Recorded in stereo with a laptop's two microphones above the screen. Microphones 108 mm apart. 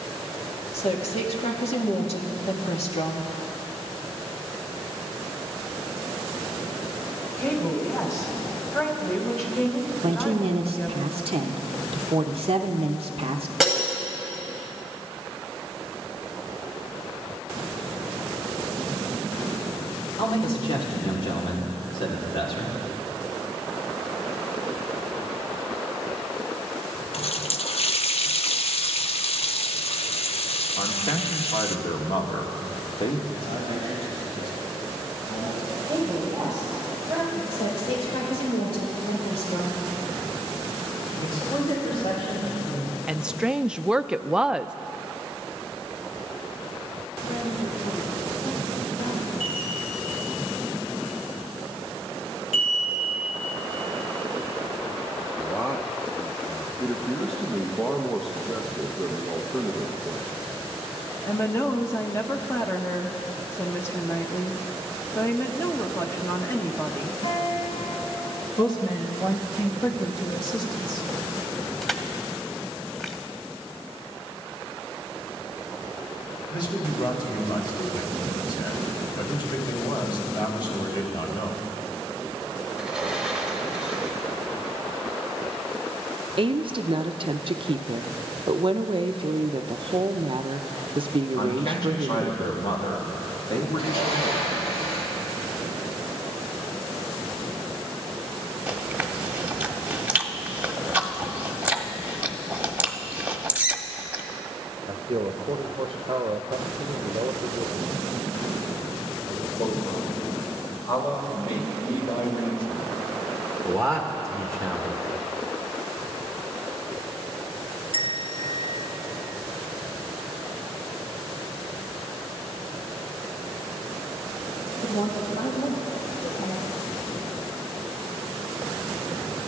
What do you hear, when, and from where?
0.7 s a woman speaking: 70° left (ahead or behind), 1.9 m
7.4 s a woman speaking: 25° left (ahead or behind), 4 m
10.0 s a woman speaking: 60° right (ahead or behind), 0.8 m
13.6 s breaking glass: 5° right (ahead or behind), 2.5 m
20.2 s a man speaking: 50° left (ahead or behind), 2 m
27.1 s a running tap: 65° left (ahead or behind), 0.5 m
30.8 s a man speaking: 55° left (ahead or behind), 2.0 m
33.3 s a man speaking: 75° left (ahead or behind), 7 m
35.8 s a woman speaking: 35° right (ahead or behind), 4.5 m
37.5 s a woman speaking: 65° left (ahead or behind), 4 m
41.1 s a man speaking: 50° left (ahead or behind), 2.5 m
43.1 s a woman speaking: 5° right (ahead or behind), 0.5 m
47.3 s a woman speaking: 65° left (ahead or behind), 4 m
49.4 s a chime: 65° left (ahead or behind), 1.9 m
55.4 s a man speaking: 15° left (ahead or behind), 0.9 m
56.8 s a man speaking: 5° left (ahead or behind), 0.9 m
61.2 s a woman speaking: 25° left (ahead or behind), 1.1 m
67.2 s a guitar: 50° left (ahead or behind), 1.7 m
68.6 s a woman speaking: 45° left (ahead or behind), 1.9 m
71.8 s crushing: centre (ahead or behind), 1.1 m
76.5 s a man speaking: 45° left (ahead or behind), 3.5 m
82.7 s a sliding door: 10° right (ahead or behind), 1.3 m
86.4 s a woman speaking: 50° right (ahead or behind), 0.7 m
91.4 s a man speaking: 45° left (ahead or behind), 1.9 m
93.7 s a sliding door: 70° left (ahead or behind), 6 m
98.7 s chewing: 15° right (ahead or behind), 1.1 m
104.9 s a man speaking: 50° right (ahead or behind), 0.7 m
109.6 s a man speaking: 50° left (ahead or behind), 3.5 m
113.7 s a man speaking: 10° left (ahead or behind), 1.3 m
117.9 s a bell: 55° left (ahead or behind), 0.8 m
124.8 s a woman speaking: 70° left (ahead or behind), 1.8 m